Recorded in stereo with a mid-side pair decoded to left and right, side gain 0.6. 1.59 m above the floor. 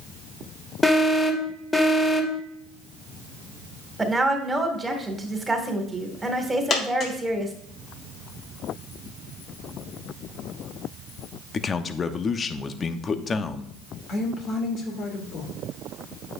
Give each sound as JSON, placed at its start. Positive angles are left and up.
{"t": 0.8, "sound": "an alarm", "azimuth_deg": 15, "distance_m": 2.5}
{"t": 4.0, "sound": "a woman speaking", "azimuth_deg": -15, "distance_m": 2.0}
{"t": 6.7, "sound": "a dropped coin", "azimuth_deg": 50, "distance_m": 3.0}
{"t": 11.5, "sound": "a man speaking", "azimuth_deg": 35, "distance_m": 1.0}
{"t": 14.1, "sound": "a woman speaking", "azimuth_deg": 55, "distance_m": 2.5}